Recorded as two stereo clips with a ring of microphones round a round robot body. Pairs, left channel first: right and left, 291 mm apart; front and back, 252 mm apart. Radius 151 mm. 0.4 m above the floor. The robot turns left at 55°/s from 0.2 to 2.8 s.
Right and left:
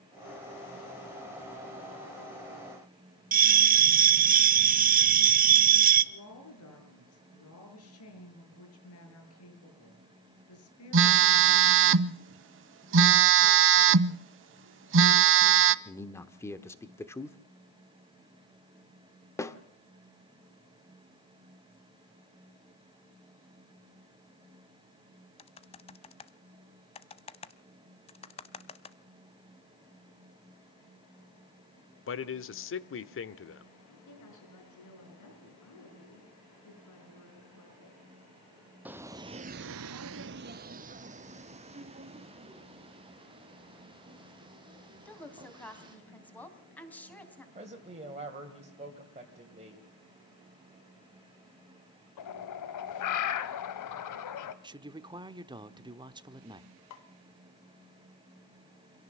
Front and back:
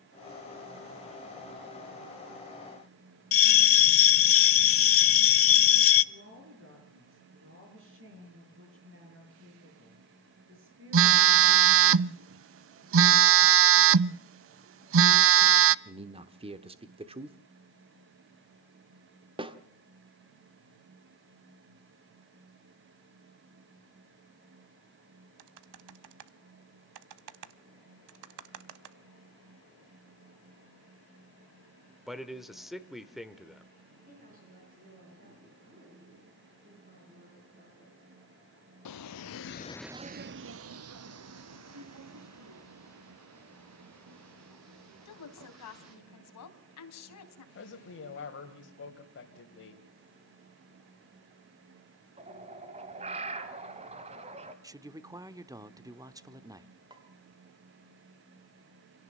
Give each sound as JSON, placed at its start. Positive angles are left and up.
{"t": 3.3, "sound": "a bell", "azimuth_deg": 30, "distance_m": 0.9}
{"t": 6.1, "sound": "a woman speaking", "azimuth_deg": -130, "distance_m": 8.0}
{"t": 10.9, "sound": "a phone buzzing", "azimuth_deg": 140, "distance_m": 0.5}
{"t": 15.8, "sound": "a man speaking", "azimuth_deg": -160, "distance_m": 1.0}
{"t": 19.4, "sound": "a snare drum", "azimuth_deg": -155, "distance_m": 1.4}
{"t": 25.4, "sound": "typing on a keyboard", "azimuth_deg": -160, "distance_m": 0.9}
{"t": 32.1, "sound": "a man speaking", "azimuth_deg": -90, "distance_m": 1.1}
{"t": 33.9, "sound": "a woman speaking", "azimuth_deg": -115, "distance_m": 7.0}
{"t": 38.9, "sound": "footsteps", "azimuth_deg": 5, "distance_m": 1.0}
{"t": 45.0, "sound": "a woman speaking", "azimuth_deg": -5, "distance_m": 3.5}
{"t": 47.5, "sound": "a woman speaking", "azimuth_deg": 25, "distance_m": 2.5}
{"t": 52.2, "sound": "a bird", "azimuth_deg": -110, "distance_m": 1.5}
{"t": 54.6, "sound": "a man speaking", "azimuth_deg": 130, "distance_m": 0.8}
{"t": 56.9, "sound": "a pop", "azimuth_deg": -105, "distance_m": 2.0}